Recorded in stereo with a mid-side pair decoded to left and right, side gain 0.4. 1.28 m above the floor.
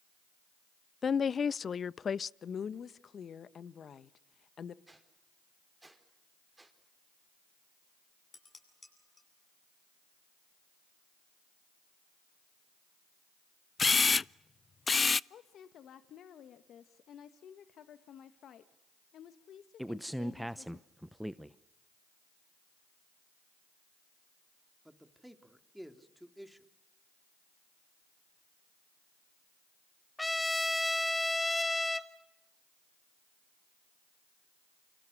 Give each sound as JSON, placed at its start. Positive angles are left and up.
{"t": 1.0, "sound": "a woman speaking", "azimuth_deg": 45, "distance_m": 0.5}
{"t": 2.4, "sound": "a woman speaking", "azimuth_deg": 55, "distance_m": 1.4}
{"t": 4.9, "sound": "a whoosh", "azimuth_deg": -15, "distance_m": 4.5}
{"t": 8.3, "sound": "dishes clattering", "azimuth_deg": 30, "distance_m": 9.0}
{"t": 13.8, "sound": "a camera shutter", "azimuth_deg": 35, "distance_m": 0.5}
{"t": 15.3, "sound": "a woman speaking", "azimuth_deg": 65, "distance_m": 1.3}
{"t": 19.8, "sound": "a man speaking", "azimuth_deg": -5, "distance_m": 0.9}
{"t": 24.9, "sound": "a man speaking", "azimuth_deg": -5, "distance_m": 3.0}
{"t": 30.2, "sound": "a trumpet", "azimuth_deg": 10, "distance_m": 2.5}